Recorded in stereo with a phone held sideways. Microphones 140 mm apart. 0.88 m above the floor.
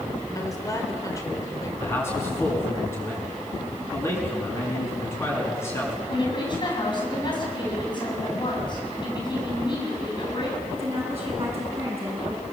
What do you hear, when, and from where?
0.3 s a woman speaking: 25° left (ahead or behind), 3.5 m
1.8 s a man speaking: 20° left (ahead or behind), 6.5 m
6.1 s a woman speaking: 35° left (ahead or behind), 8 m
10.7 s a woman speaking: 20° right (ahead or behind), 6.5 m